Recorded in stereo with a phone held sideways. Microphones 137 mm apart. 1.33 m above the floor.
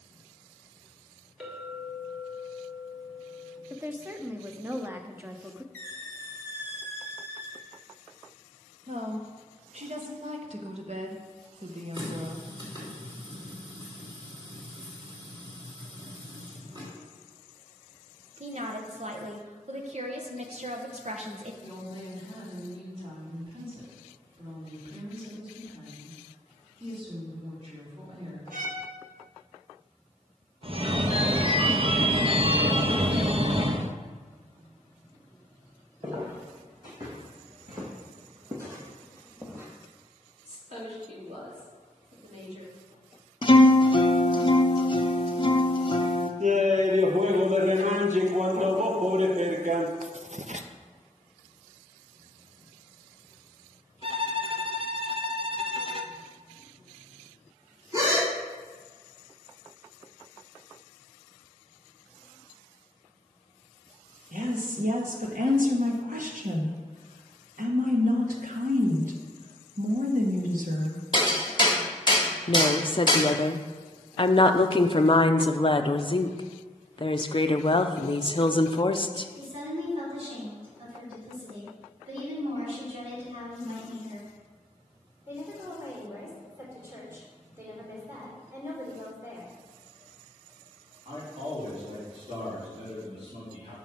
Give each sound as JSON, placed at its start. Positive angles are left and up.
{"t": 1.4, "sound": "a clink", "side_deg": 0, "distance_m": 2.5}
{"t": 3.7, "sound": "a woman speaking", "side_deg": -15, "distance_m": 0.9}
{"t": 5.7, "sound": "a squeak", "side_deg": 15, "distance_m": 1.2}
{"t": 8.9, "sound": "a woman speaking", "side_deg": -55, "distance_m": 1.2}
{"t": 11.9, "sound": "a running tap", "side_deg": -35, "distance_m": 3.5}
{"t": 18.4, "sound": "a woman speaking", "side_deg": -55, "distance_m": 1.2}
{"t": 21.6, "sound": "a woman speaking", "side_deg": -45, "distance_m": 4.5}
{"t": 28.5, "sound": "a violin", "side_deg": -80, "distance_m": 1.2}
{"t": 30.6, "sound": "a phone ringing", "side_deg": -40, "distance_m": 0.7}
{"t": 36.0, "sound": "footsteps", "side_deg": -35, "distance_m": 3.5}
{"t": 40.5, "sound": "a woman speaking", "side_deg": -50, "distance_m": 2.5}
{"t": 43.4, "sound": "a guitar", "side_deg": 40, "distance_m": 0.7}
{"t": 46.4, "sound": "laughter", "side_deg": -60, "distance_m": 1.0}
{"t": 50.0, "sound": "writing", "side_deg": -60, "distance_m": 0.6}
{"t": 54.0, "sound": "a violin", "side_deg": -45, "distance_m": 0.7}
{"t": 57.9, "sound": "a gasp", "side_deg": -20, "distance_m": 1.8}
{"t": 64.3, "sound": "a woman speaking", "side_deg": -85, "distance_m": 1.5}
{"t": 71.1, "sound": "hammering", "side_deg": 35, "distance_m": 1.2}
{"t": 72.5, "sound": "a woman speaking", "side_deg": 40, "distance_m": 0.6}
{"t": 79.4, "sound": "a woman speaking", "side_deg": -45, "distance_m": 4.0}
{"t": 85.3, "sound": "a woman speaking", "side_deg": -20, "distance_m": 3.5}
{"t": 91.0, "sound": "a man speaking", "side_deg": -60, "distance_m": 4.5}